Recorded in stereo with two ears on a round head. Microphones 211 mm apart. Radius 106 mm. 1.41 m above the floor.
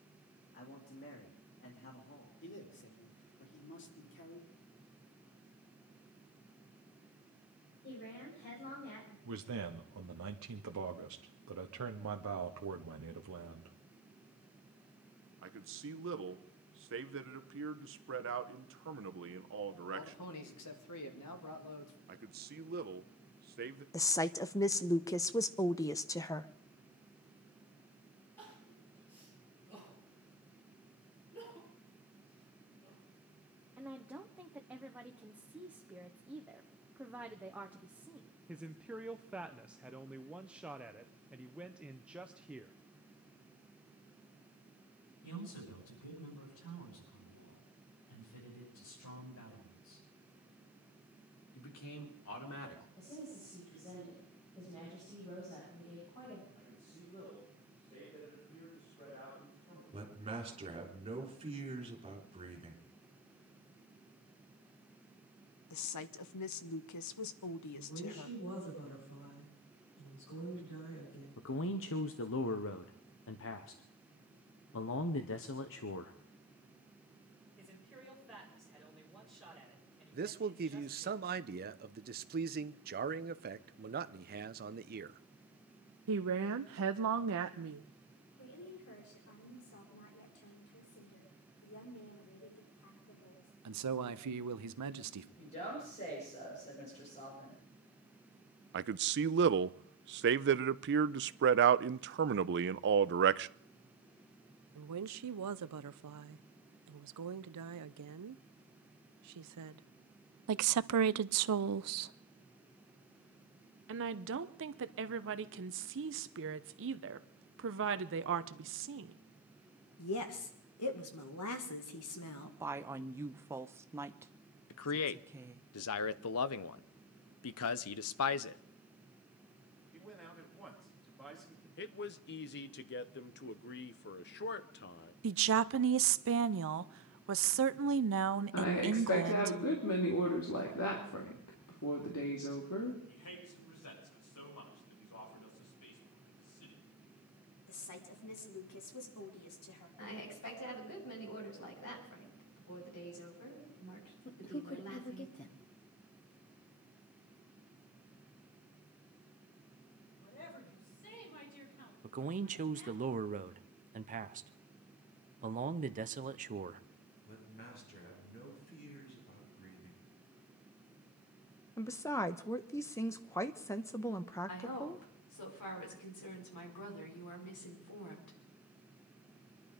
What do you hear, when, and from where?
0.5 s a man speaking: 50° left (ahead or behind), 2.5 m
2.4 s a man speaking: 50° left (ahead or behind), 3 m
7.8 s a woman speaking: 40° left (ahead or behind), 5.5 m
9.2 s a man speaking: 65° right (ahead or behind), 0.9 m
15.4 s a man speaking: 55° right (ahead or behind), 1.2 m
19.9 s a man speaking: 75° left (ahead or behind), 2.5 m
22.1 s a man speaking: 40° right (ahead or behind), 0.9 m
23.9 s a woman speaking: 15° left (ahead or behind), 0.6 m
28.4 s crying: 10° left (ahead or behind), 8.5 m
33.8 s a woman speaking: 5° right (ahead or behind), 1.0 m
38.5 s a man speaking: 5° right (ahead or behind), 0.6 m
45.2 s a man speaking: 75° left (ahead or behind), 7 m
51.5 s a man speaking: 75° left (ahead or behind), 4.5 m
53.0 s a woman speaking: 15° left (ahead or behind), 9 m
56.5 s a man speaking: 30° left (ahead or behind), 10 m
59.9 s a man speaking: 25° right (ahead or behind), 4 m
65.7 s a woman speaking: 85° left, 0.9 m
67.7 s a woman speaking: 55° left (ahead or behind), 7 m
71.4 s a man speaking: 55° left (ahead or behind), 0.9 m
77.6 s a man speaking: centre (ahead or behind), 7 m
80.1 s a man speaking: 40° right (ahead or behind), 0.7 m
86.1 s a woman speaking: 65° right (ahead or behind), 0.7 m
88.4 s a woman speaking: 65° left (ahead or behind), 4.5 m
93.7 s a man speaking: 80° right, 0.9 m
95.4 s a woman speaking: 30° left (ahead or behind), 5.5 m
98.7 s a man speaking: 45° right (ahead or behind), 0.5 m
104.8 s a woman speaking: 75° right (ahead or behind), 0.6 m
110.5 s a woman speaking: 65° right (ahead or behind), 0.6 m
113.9 s a woman speaking: 55° right (ahead or behind), 0.9 m
120.0 s a woman speaking: 65° left (ahead or behind), 2.0 m
122.6 s a woman speaking: 10° right (ahead or behind), 0.7 m
124.7 s a man speaking: 65° left (ahead or behind), 0.6 m
129.9 s a man speaking: centre (ahead or behind), 2.5 m
131.8 s a man speaking: 45° left (ahead or behind), 0.8 m
135.2 s a woman speaking: 55° right (ahead or behind), 0.7 m
138.5 s a woman speaking: 65° left (ahead or behind), 2.5 m
143.1 s a man speaking: 75° left (ahead or behind), 8 m
147.7 s a woman speaking: 75° left (ahead or behind), 3.5 m
150.0 s a woman speaking: 75° left (ahead or behind), 7.5 m
154.2 s a man speaking: 30° left (ahead or behind), 1.1 m
160.2 s a woman speaking: 35° left (ahead or behind), 6 m
162.0 s a man speaking: 35° right (ahead or behind), 0.7 m
167.2 s a man speaking: 40° left (ahead or behind), 8 m
171.8 s a woman speaking: 10° left (ahead or behind), 0.8 m
174.5 s a woman speaking: 85° left, 5 m